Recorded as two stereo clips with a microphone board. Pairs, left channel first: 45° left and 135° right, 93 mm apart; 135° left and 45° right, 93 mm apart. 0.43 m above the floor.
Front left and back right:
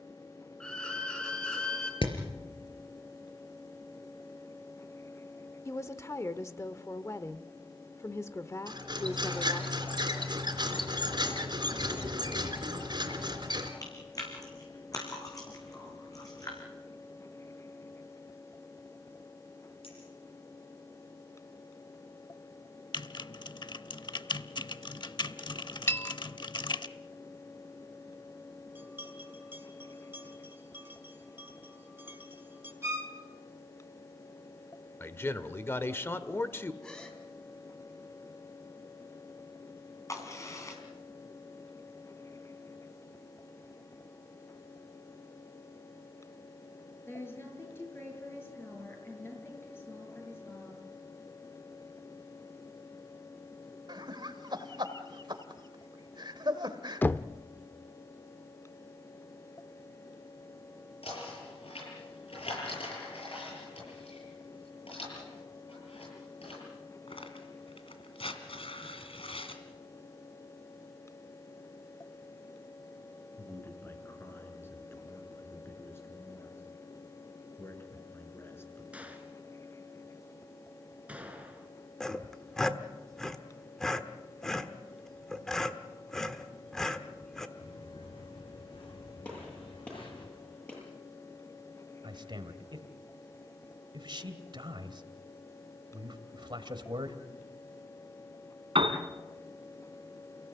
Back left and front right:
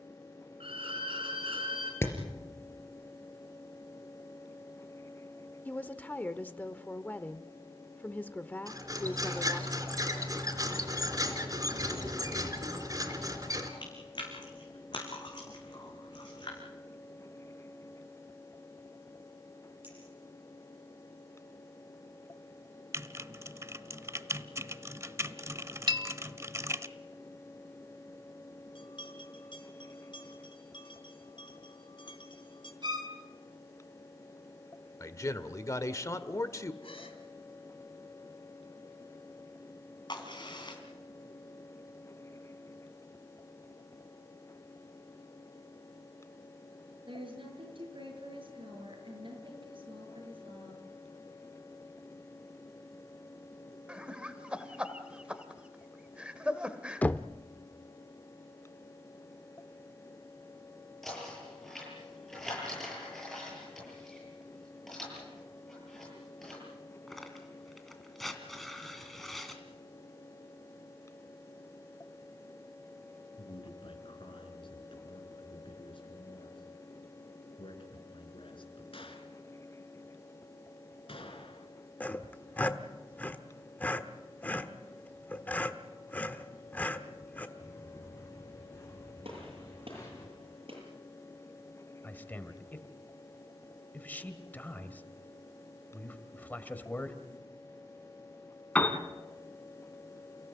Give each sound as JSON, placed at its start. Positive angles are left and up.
{"t": 0.6, "sound": "a violin", "azimuth_deg": -40, "distance_m": 5.5}
{"t": 2.0, "sound": "hammering", "azimuth_deg": 70, "distance_m": 3.5}
{"t": 5.7, "sound": "a woman speaking", "azimuth_deg": 75, "distance_m": 1.0}
{"t": 8.7, "sound": "cutlery clinking", "azimuth_deg": -95, "distance_m": 3.0}
{"t": 13.8, "sound": "chewing", "azimuth_deg": 95, "distance_m": 6.0}
{"t": 19.8, "sound": "a clink", "azimuth_deg": 25, "distance_m": 7.5}
{"t": 22.9, "sound": "typing on a keyboard", "azimuth_deg": 10, "distance_m": 0.7}
{"t": 25.9, "sound": "a bell", "azimuth_deg": -15, "distance_m": 0.9}
{"t": 28.8, "sound": "a bell", "azimuth_deg": 155, "distance_m": 3.5}
{"t": 32.8, "sound": "a violin", "azimuth_deg": -75, "distance_m": 3.0}
{"t": 35.0, "sound": "a man speaking", "azimuth_deg": 100, "distance_m": 1.2}
{"t": 36.8, "sound": "a gasp", "azimuth_deg": 125, "distance_m": 3.0}
{"t": 40.1, "sound": "a crack", "azimuth_deg": 100, "distance_m": 4.0}
{"t": 47.1, "sound": "a woman speaking", "azimuth_deg": -20, "distance_m": 7.0}
{"t": 53.9, "sound": "laughter", "azimuth_deg": -120, "distance_m": 1.8}
{"t": 57.0, "sound": "knocking", "azimuth_deg": 85, "distance_m": 0.5}
{"t": 61.0, "sound": "knocking", "azimuth_deg": 45, "distance_m": 9.5}
{"t": 67.1, "sound": "tearing paper", "azimuth_deg": 45, "distance_m": 2.5}
{"t": 73.4, "sound": "a man speaking", "azimuth_deg": 110, "distance_m": 4.5}
{"t": 78.9, "sound": "a gunshot", "azimuth_deg": 150, "distance_m": 3.0}
{"t": 82.0, "sound": "sawing", "azimuth_deg": 120, "distance_m": 1.2}
{"t": 87.6, "sound": "footsteps", "azimuth_deg": 70, "distance_m": 7.0}
{"t": 89.2, "sound": "a gunshot", "azimuth_deg": -30, "distance_m": 9.5}
{"t": 92.0, "sound": "a man speaking", "azimuth_deg": -155, "distance_m": 1.8}
{"t": 98.8, "sound": "a piano", "azimuth_deg": -150, "distance_m": 2.0}